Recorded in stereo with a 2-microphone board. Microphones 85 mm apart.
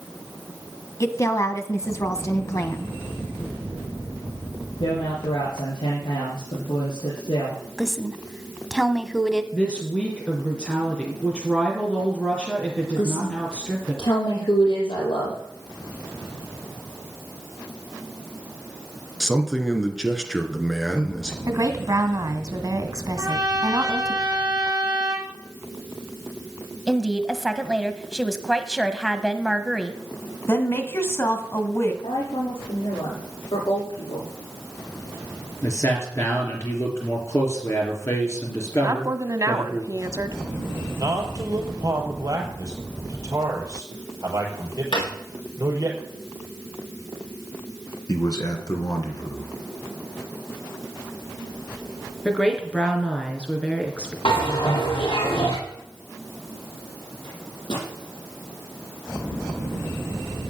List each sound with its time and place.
1.0 s a woman speaking: 35° left (ahead or behind), 1.6 m
4.8 s a man speaking: 65° left (ahead or behind), 8 m
7.8 s a woman speaking: 5° right (ahead or behind), 1.1 m
9.5 s a woman speaking: 5° left (ahead or behind), 3.5 m
13.0 s a woman speaking: 70° left (ahead or behind), 7.5 m
19.2 s a man speaking: 5° left (ahead or behind), 2.5 m
21.5 s a woman speaking: 40° right (ahead or behind), 1.8 m
23.2 s a trumpet: 45° right (ahead or behind), 4.5 m
26.9 s a woman speaking: centre (ahead or behind), 1.3 m
30.5 s a woman speaking: 30° left (ahead or behind), 2.0 m
32.0 s a woman speaking: 85° left, 10 m
35.6 s a man speaking: 30° left (ahead or behind), 4.5 m
38.8 s a woman speaking: 40° right (ahead or behind), 1.3 m
41.0 s a man speaking: 35° right (ahead or behind), 5.5 m
44.9 s a drawer: 85° left, 7 m
48.1 s a man speaking: 45° left (ahead or behind), 3 m
52.2 s a woman speaking: 10° left (ahead or behind), 3.5 m
54.2 s a bell: 80° left, 8.5 m
57.2 s a microwave: 65° left (ahead or behind), 8 m